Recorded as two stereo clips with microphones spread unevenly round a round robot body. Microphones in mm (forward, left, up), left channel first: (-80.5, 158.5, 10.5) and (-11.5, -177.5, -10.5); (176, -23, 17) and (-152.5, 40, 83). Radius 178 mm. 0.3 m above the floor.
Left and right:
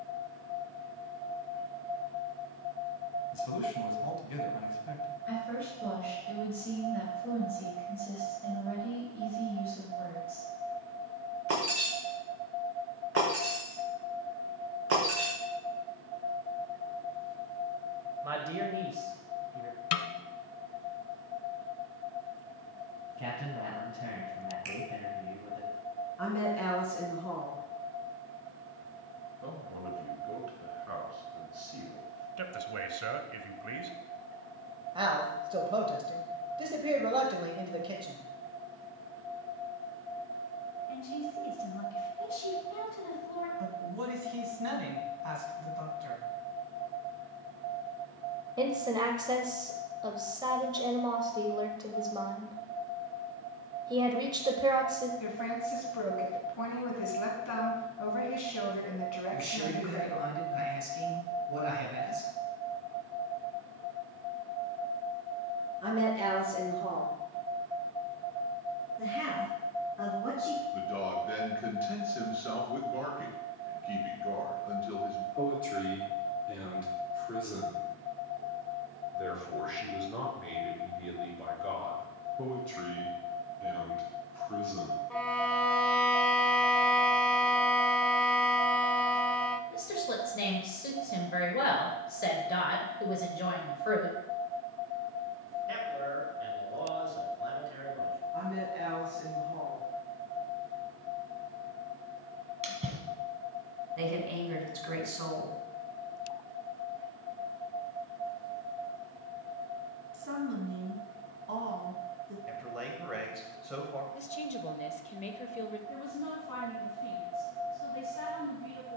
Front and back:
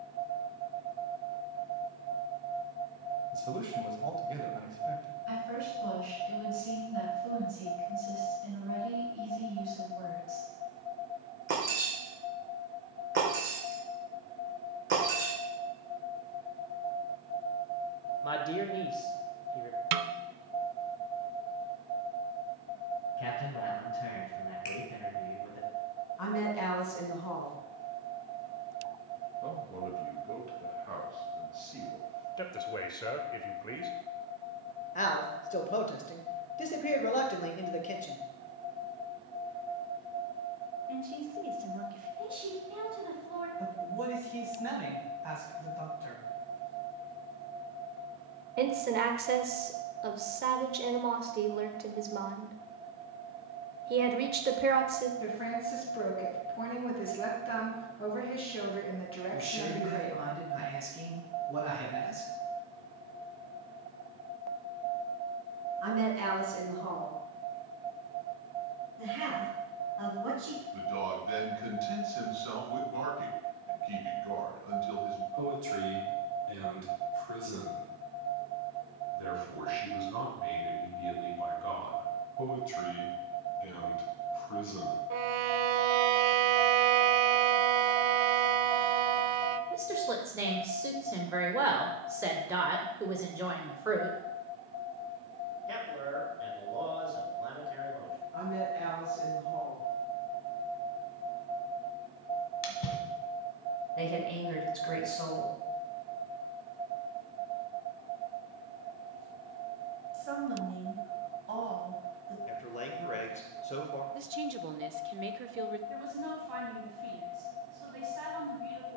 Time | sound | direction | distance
3.3 | a man speaking | 85° left | 2 m
5.3 | a woman speaking | 175° right | 5 m
11.5 | breaking glass | 130° right | 4 m
18.2 | a man speaking | 15° right | 1.0 m
19.9 | a snare drum | 140° left | 0.6 m
23.2 | a man speaking | 5° right | 2 m
24.6 | a finger snap | 25° right | 2.5 m
26.2 | a woman speaking | 15° left | 3 m
29.4 | a man speaking | 120° right | 4 m
32.4 | a man speaking | 70° right | 1.1 m
35.0 | a man speaking | 20° right | 1.4 m
40.9 | a woman speaking | 100° left | 1.3 m
42.2 | a woman speaking | 90° left | 3.5 m
43.6 | a man speaking | 105° right | 2.5 m
48.6 | a woman speaking | 135° right | 1.0 m
55.2 | a woman speaking | 60° left | 3.5 m
59.3 | a man speaking | 115° right | 5.5 m
65.8 | a woman speaking | 155° right | 4.5 m
69.0 | a woman speaking | 155° right | 3.5 m
70.7 | a man speaking | 160° right | 3.5 m
75.3 | a man speaking | 165° right | 5 m
79.1 | a man speaking | 170° right | 5.5 m
82.4 | a man speaking | 15° left | 2.5 m
85.1 | a violin | 170° right | 0.6 m
89.7 | a woman speaking | 70° left | 1.5 m
95.7 | a man speaking | 110° right | 4 m
98.3 | a woman speaking | 130° right | 2 m
102.6 | a splash | 10° right | 1.3 m
104.0 | a woman speaking | 95° right | 3.5 m
110.1 | a woman speaking | 130° right | 2 m
112.5 | a man speaking | 5° left | 1.4 m
114.1 | a woman speaking | 150° left | 0.9 m
115.9 | a woman speaking | 175° left | 3 m